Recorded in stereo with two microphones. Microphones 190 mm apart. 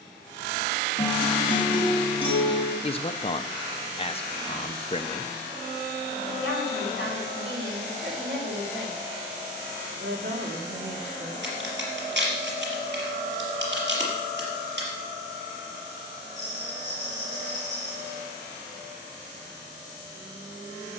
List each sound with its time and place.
1.0 s a guitar: 30° left (ahead or behind), 3 m
2.8 s a man speaking: 30° left (ahead or behind), 0.8 m
6.4 s a woman speaking: 80° right, 4.5 m
10.0 s a woman speaking: 65° right (ahead or behind), 2.5 m
11.4 s a crack: 70° right (ahead or behind), 4.5 m
16.4 s a bell: 20° right (ahead or behind), 6.5 m